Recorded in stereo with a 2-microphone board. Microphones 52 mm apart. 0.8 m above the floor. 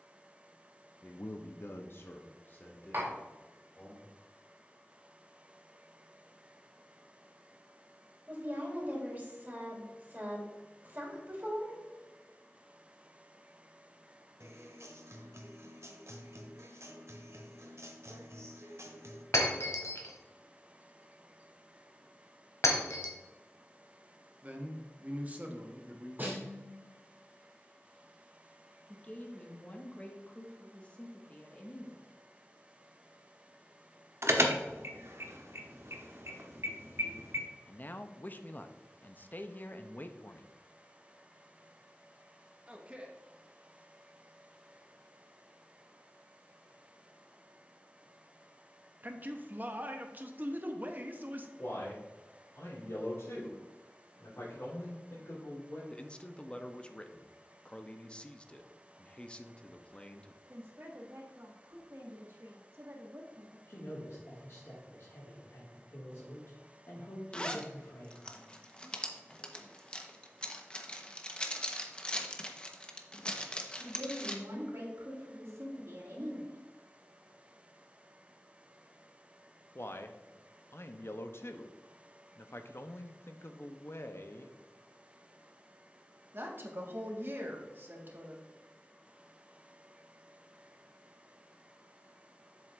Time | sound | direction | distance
1.0 | a man speaking | 30° left (ahead or behind) | 0.6 m
2.9 | tapping | 55° right (ahead or behind) | 3.5 m
8.3 | a woman speaking | 35° right (ahead or behind) | 3 m
14.4 | a guitar | 65° right (ahead or behind) | 1.0 m
19.3 | breaking glass | 70° left (ahead or behind) | 1.3 m
24.4 | a man speaking | 30° right (ahead or behind) | 1.1 m
26.2 | a snare drum | 40° right (ahead or behind) | 3 m
28.9 | a woman speaking | 25° left (ahead or behind) | 1.4 m
34.2 | an alarm | 60° right (ahead or behind) | 1.0 m
37.7 | a man speaking | 35° left (ahead or behind) | 0.6 m
42.7 | a man speaking | 20° right (ahead or behind) | 1.1 m
49.0 | a man speaking | 35° right (ahead or behind) | 0.8 m
51.6 | a man speaking | 65° left (ahead or behind) | 3.5 m
55.9 | a man speaking | 20° left (ahead or behind) | 0.7 m
60.5 | a woman speaking | 50° right (ahead or behind) | 1.7 m
63.7 | a man speaking | 70° left (ahead or behind) | 1.9 m
67.3 | a zipper | 20° left (ahead or behind) | 0.9 m
73.8 | a woman speaking | 60° right (ahead or behind) | 3 m
79.8 | a man speaking | 55° left (ahead or behind) | 0.7 m
86.3 | a woman speaking | 45° right (ahead or behind) | 1.5 m